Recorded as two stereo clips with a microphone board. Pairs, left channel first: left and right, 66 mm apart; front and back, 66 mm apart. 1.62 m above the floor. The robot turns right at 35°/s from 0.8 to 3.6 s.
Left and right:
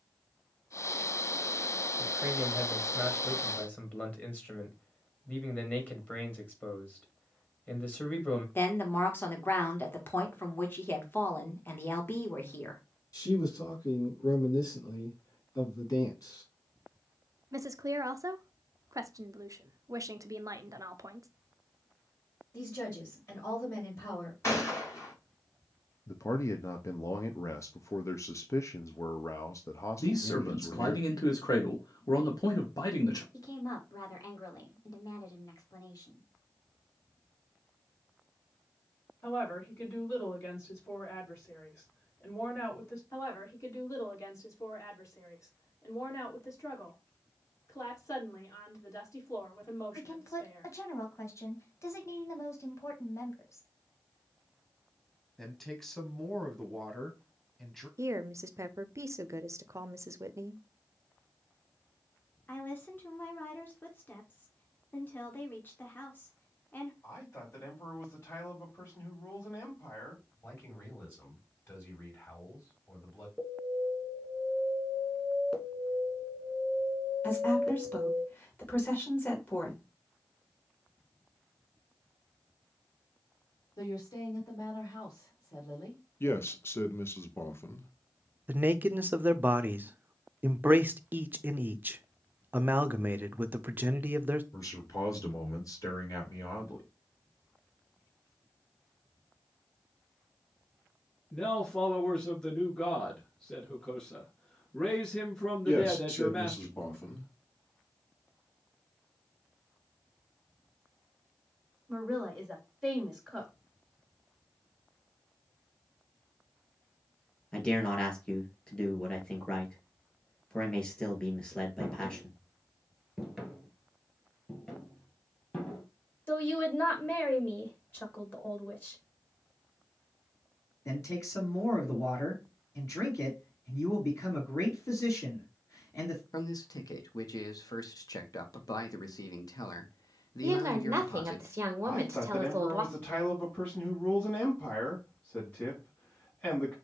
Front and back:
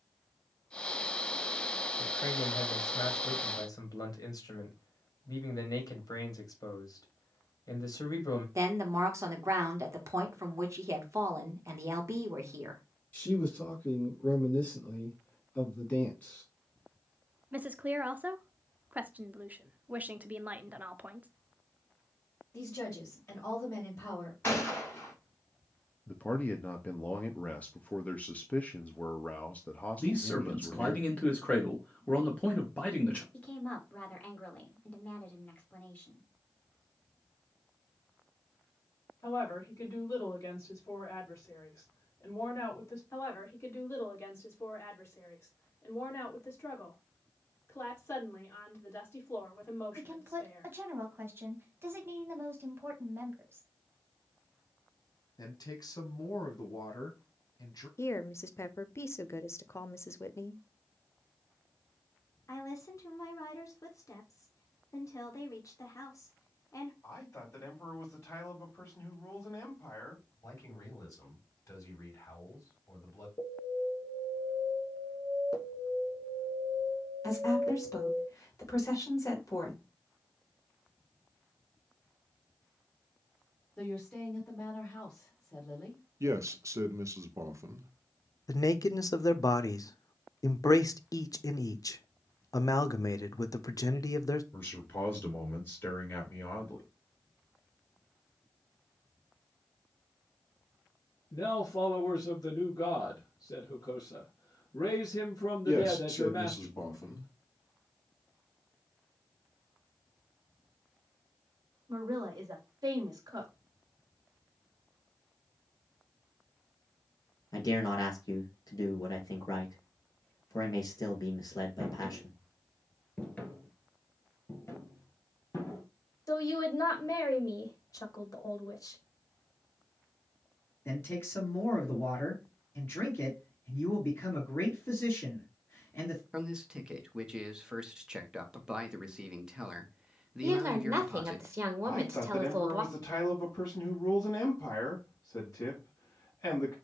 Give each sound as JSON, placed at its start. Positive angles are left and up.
{"t": 2.0, "sound": "a man speaking", "azimuth_deg": -30, "distance_m": 1.8}
{"t": 8.6, "sound": "a woman speaking", "azimuth_deg": 145, "distance_m": 1.3}
{"t": 13.1, "sound": "a man speaking", "azimuth_deg": 65, "distance_m": 2.5}
{"t": 17.5, "sound": "a woman speaking", "azimuth_deg": -115, "distance_m": 0.6}
{"t": 22.5, "sound": "a woman speaking", "azimuth_deg": 40, "distance_m": 3.5}
{"t": 24.4, "sound": "a gunshot", "azimuth_deg": 50, "distance_m": 2.5}
{"t": 26.1, "sound": "a man speaking", "azimuth_deg": 60, "distance_m": 0.6}
{"t": 30.0, "sound": "a man speaking", "azimuth_deg": 65, "distance_m": 0.9}
{"t": 33.3, "sound": "a woman speaking", "azimuth_deg": 65, "distance_m": 1.9}
{"t": 39.2, "sound": "a woman speaking", "azimuth_deg": 40, "distance_m": 3.5}
{"t": 43.1, "sound": "a woman speaking", "azimuth_deg": 50, "distance_m": 2.5}
{"t": 49.9, "sound": "a woman speaking", "azimuth_deg": 130, "distance_m": 1.5}
{"t": 55.4, "sound": "a man speaking", "azimuth_deg": 5, "distance_m": 1.3}
{"t": 58.0, "sound": "a woman speaking", "azimuth_deg": -45, "distance_m": 0.5}
{"t": 62.5, "sound": "a woman speaking", "azimuth_deg": 30, "distance_m": 1.3}
{"t": 67.0, "sound": "a man speaking", "azimuth_deg": 40, "distance_m": 3.0}
{"t": 70.4, "sound": "a man speaking", "azimuth_deg": 35, "distance_m": 4.0}
{"t": 73.4, "sound": "an alarm", "azimuth_deg": 10, "distance_m": 1.7}
{"t": 77.2, "sound": "a woman speaking", "azimuth_deg": 35, "distance_m": 2.0}
{"t": 83.8, "sound": "a woman speaking", "azimuth_deg": 60, "distance_m": 2.0}
{"t": 86.2, "sound": "a man speaking", "azimuth_deg": 140, "distance_m": 0.7}
{"t": 88.5, "sound": "a man speaking", "azimuth_deg": -25, "distance_m": 0.5}
{"t": 94.5, "sound": "a man speaking", "azimuth_deg": 55, "distance_m": 3.5}
{"t": 101.3, "sound": "a man speaking", "azimuth_deg": 20, "distance_m": 2.5}
{"t": 105.7, "sound": "a man speaking", "azimuth_deg": 30, "distance_m": 3.0}
{"t": 111.9, "sound": "a woman speaking", "azimuth_deg": -175, "distance_m": 2.0}
{"t": 117.5, "sound": "a man speaking", "azimuth_deg": 15, "distance_m": 2.5}
{"t": 121.8, "sound": "footsteps", "azimuth_deg": -135, "distance_m": 1.7}
{"t": 126.3, "sound": "a woman speaking", "azimuth_deg": 30, "distance_m": 1.9}
{"t": 130.8, "sound": "a man speaking", "azimuth_deg": 55, "distance_m": 4.0}
{"t": 136.3, "sound": "a man speaking", "azimuth_deg": 105, "distance_m": 1.0}
{"t": 140.4, "sound": "a woman speaking", "azimuth_deg": -135, "distance_m": 1.4}
{"t": 141.8, "sound": "a man speaking", "azimuth_deg": 25, "distance_m": 3.0}